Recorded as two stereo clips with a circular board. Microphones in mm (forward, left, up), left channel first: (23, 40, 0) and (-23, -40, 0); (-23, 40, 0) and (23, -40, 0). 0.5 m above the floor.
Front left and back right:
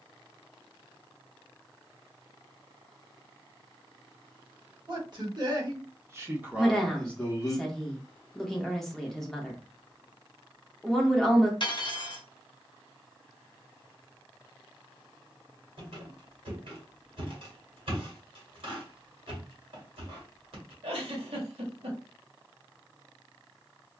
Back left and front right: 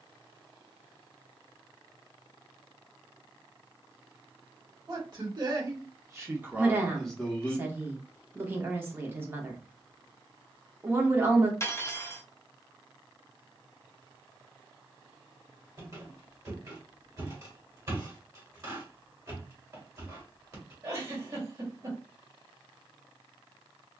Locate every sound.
4.9 s a man speaking: 95° right, 1.4 m; by 7.6 s 80° left, 0.8 m
6.6 s a woman speaking: 25° right, 0.7 m
11.6 s cutlery clinking: 65° left, 0.6 m
15.8 s a squeak: 120° right, 1.4 m
20.8 s a giggle: 115° right, 1.1 m